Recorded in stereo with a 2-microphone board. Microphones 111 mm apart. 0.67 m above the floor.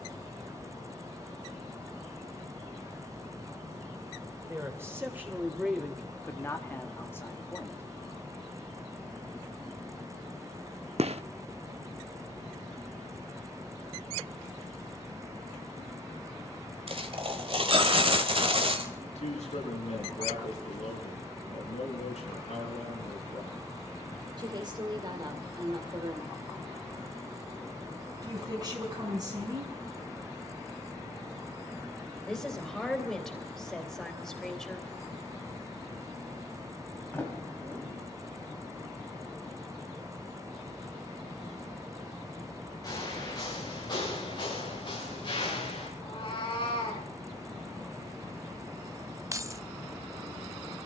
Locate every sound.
4.5 s a man speaking: 25° right (ahead or behind), 2 m; by 6.1 s centre (ahead or behind), 1.9 m
6.2 s a man speaking: 20° left (ahead or behind), 1.5 m
11.0 s a gunshot: 65° right (ahead or behind), 0.6 m
16.9 s a dropped coin: 50° right (ahead or behind), 1.6 m
19.0 s a man speaking: 70° left (ahead or behind), 8 m
24.4 s a woman speaking: 40° right (ahead or behind), 2.5 m
28.2 s a woman speaking: 35° right (ahead or behind), 6 m
32.3 s a woman speaking: 5° left (ahead or behind), 3 m
37.1 s a sliding door: 20° left (ahead or behind), 4 m
42.8 s footsteps: 35° left (ahead or behind), 5.5 m; by 45.9 s 50° left (ahead or behind), 7.5 m
46.0 s a cat meowing: 45° left (ahead or behind), 4.5 m
49.3 s keys jangling: 25° right (ahead or behind), 0.6 m